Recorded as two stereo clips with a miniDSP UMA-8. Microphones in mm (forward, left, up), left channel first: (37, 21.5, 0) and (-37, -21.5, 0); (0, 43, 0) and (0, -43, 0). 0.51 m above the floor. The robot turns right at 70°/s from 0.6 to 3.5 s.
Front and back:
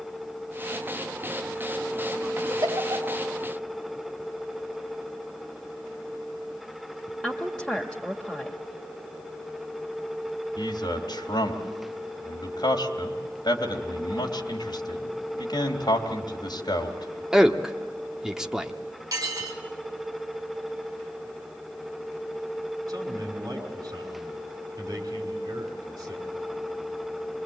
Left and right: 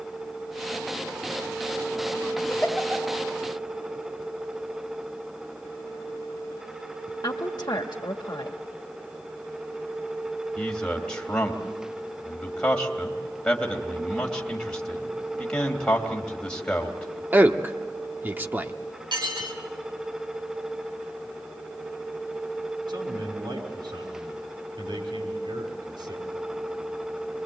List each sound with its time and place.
2.5 s a giggle: 160° left, 3 m; by 3.3 s 145° right, 3 m
7.2 s a woman speaking: 120° left, 1.4 m
10.6 s a man speaking: 10° left, 3 m
17.3 s a man speaking: 75° right, 0.9 m
19.1 s dishes clattering: 105° right, 2.5 m
22.9 s a man speaking: 105° right, 5.5 m